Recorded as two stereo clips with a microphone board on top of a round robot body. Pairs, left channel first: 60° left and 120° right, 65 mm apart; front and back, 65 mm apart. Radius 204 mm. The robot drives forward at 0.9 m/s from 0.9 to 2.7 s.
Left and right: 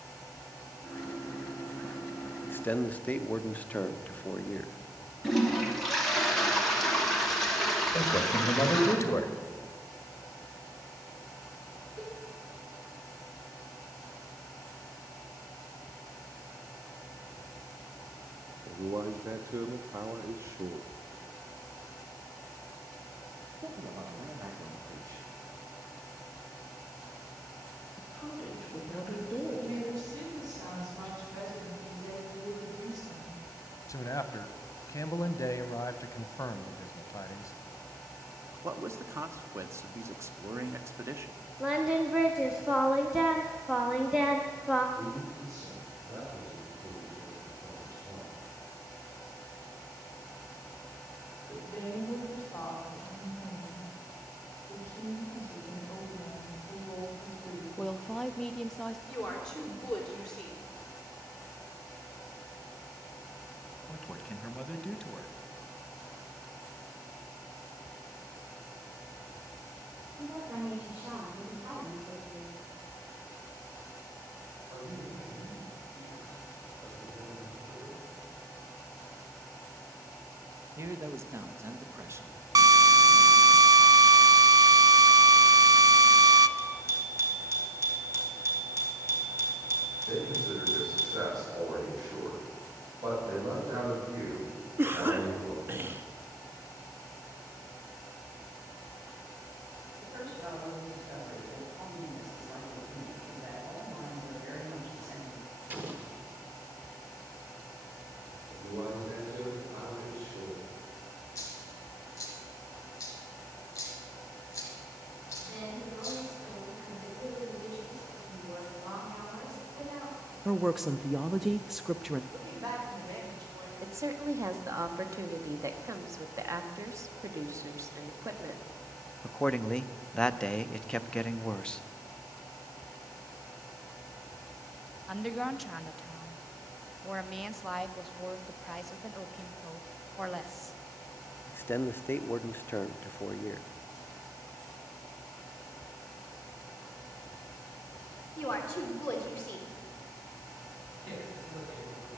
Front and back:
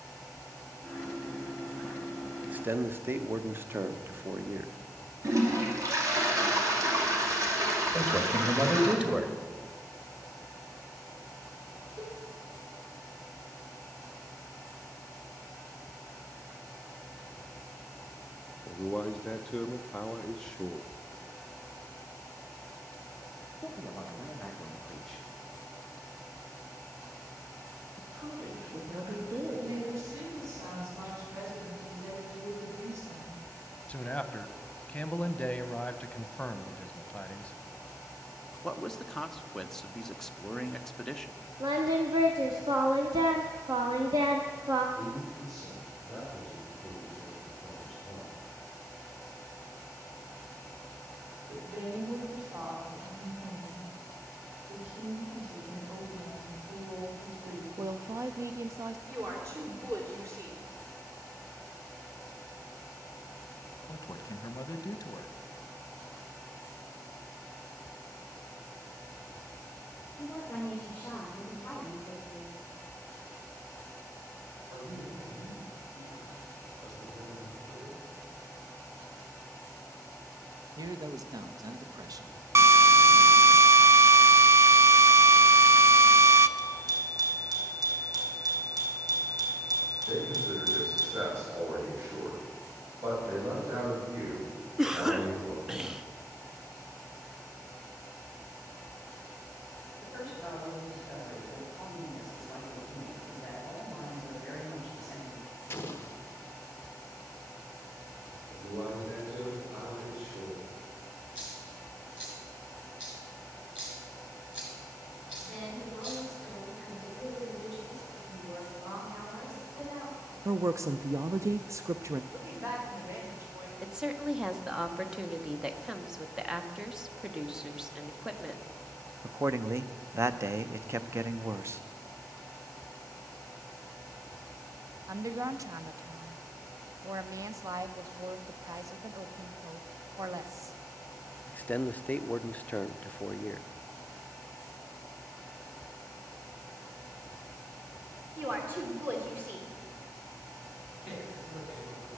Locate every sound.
2.4 s a man speaking: 110° left, 0.7 m; by 4.7 s 125° left, 0.8 m
5.2 s a toilet flushing: 145° left, 2.5 m
7.9 s a man speaking: 105° left, 1.6 m
12.0 s a cowbell: 145° right, 6.5 m
18.6 s a man speaking: 80° right, 0.6 m
23.6 s a man speaking: 85° right, 1.1 m
28.0 s a woman speaking: 155° left, 2.5 m
29.6 s a woman speaking: 135° right, 8 m
33.9 s a man speaking: 65° left, 1.0 m
38.6 s a man speaking: 85° right, 1.0 m
41.6 s singing: 160° left, 0.5 m
45.0 s a man speaking: 90° right, 5 m
51.5 s a woman speaking: 120° left, 3 m
57.8 s a woman speaking: 145° left, 0.6 m
59.1 s a woman speaking: 135° left, 3.5 m
63.9 s a man speaking: 20° right, 0.8 m
70.2 s a woman speaking: 55° right, 3 m
74.7 s a man speaking: 150° right, 5.5 m
80.8 s a man speaking: 165° right, 1.0 m
82.5 s a drill: 135° right, 0.6 m
86.6 s a bicycle bell: 170° right, 2.5 m
90.1 s a man speaking: 135° right, 7.5 m
94.8 s a cough: 105° right, 0.9 m
100.0 s a woman speaking: 100° right, 5.5 m
105.7 s an explosion: 55° right, 0.9 m
108.5 s a man speaking: 130° right, 4 m
111.3 s a dropped coin: 105° left, 1.9 m
115.4 s a woman speaking: 90° right, 6 m
118.3 s a woman speaking: 120° right, 7.5 m
120.5 s a woman speaking: 155° left, 0.6 m
122.3 s a man speaking: 130° right, 4 m
123.8 s a woman speaking: 105° right, 1.3 m
129.2 s a man speaking: 135° left, 0.7 m
135.1 s a woman speaking: 150° left, 0.8 m
141.5 s a man speaking: 45° left, 0.6 m
148.4 s a woman speaking: 125° left, 1.8 m
150.9 s a man speaking: 95° right, 5.5 m